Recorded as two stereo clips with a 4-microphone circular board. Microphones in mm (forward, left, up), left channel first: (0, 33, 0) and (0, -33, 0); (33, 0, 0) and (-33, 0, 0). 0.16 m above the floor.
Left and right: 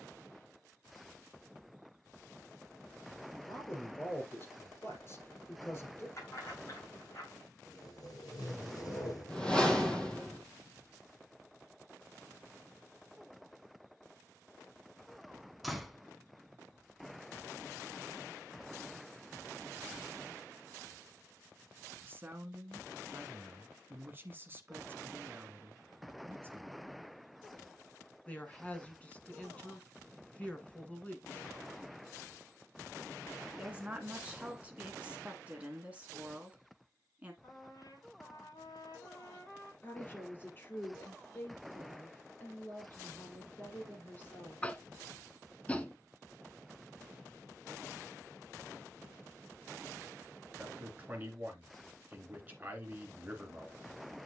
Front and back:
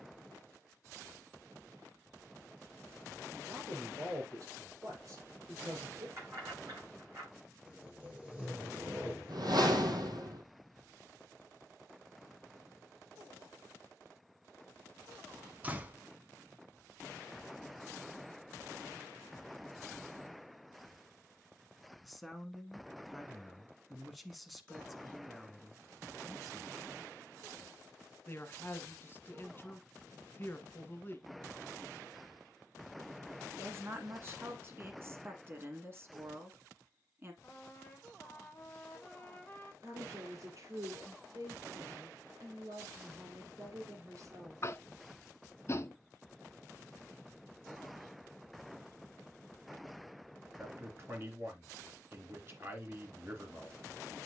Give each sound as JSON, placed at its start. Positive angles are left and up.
{"t": 3.3, "sound": "a man speaking", "azimuth_deg": 140, "distance_m": 4.0}
{"t": 6.2, "sound": "keys jangling", "azimuth_deg": 135, "distance_m": 6.0}
{"t": 7.7, "sound": "tape being pulled", "azimuth_deg": 110, "distance_m": 6.5}
{"t": 9.3, "sound": "a whoosh", "azimuth_deg": 170, "distance_m": 1.5}
{"t": 15.6, "sound": "a door slam", "azimuth_deg": -175, "distance_m": 1.0}
{"t": 22.0, "sound": "a man speaking", "azimuth_deg": -90, "distance_m": 1.3}
{"t": 28.3, "sound": "a man speaking", "azimuth_deg": 35, "distance_m": 1.8}
{"t": 33.6, "sound": "a woman speaking", "azimuth_deg": -150, "distance_m": 2.0}
{"t": 37.4, "sound": "a trumpet", "azimuth_deg": 65, "distance_m": 1.8}
{"t": 39.8, "sound": "a woman speaking", "azimuth_deg": 150, "distance_m": 3.0}
{"t": 44.6, "sound": "tapping", "azimuth_deg": 25, "distance_m": 0.7}
{"t": 50.6, "sound": "a man speaking", "azimuth_deg": -140, "distance_m": 2.5}